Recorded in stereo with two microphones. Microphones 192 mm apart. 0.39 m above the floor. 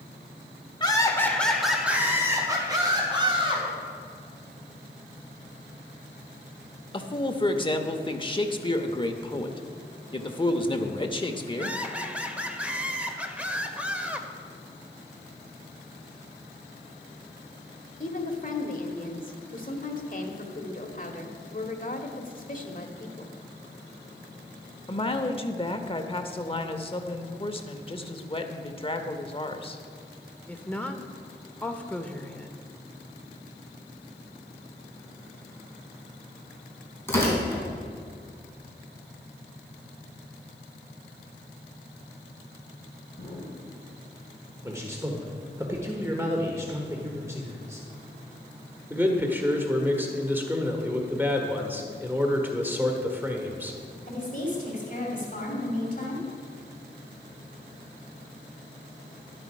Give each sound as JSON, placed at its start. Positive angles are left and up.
{"t": 0.8, "sound": "laughter", "side_deg": 25, "distance_m": 1.5}
{"t": 6.9, "sound": "a man speaking", "side_deg": 25, "distance_m": 0.8}
{"t": 11.6, "sound": "laughter", "side_deg": -5, "distance_m": 1.3}
{"t": 18.0, "sound": "a woman speaking", "side_deg": 45, "distance_m": 1.3}
{"t": 24.9, "sound": "a woman speaking", "side_deg": 30, "distance_m": 0.8}
{"t": 30.5, "sound": "a woman speaking", "side_deg": 10, "distance_m": 0.8}
{"t": 37.1, "sound": "tearing paper", "side_deg": 10, "distance_m": 3.5}
{"t": 43.2, "sound": "an explosion", "side_deg": 60, "distance_m": 3.5}
{"t": 44.6, "sound": "a man speaking", "side_deg": -15, "distance_m": 1.2}
{"t": 48.9, "sound": "a man speaking", "side_deg": -10, "distance_m": 1.4}
{"t": 54.1, "sound": "a woman speaking", "side_deg": 45, "distance_m": 2.5}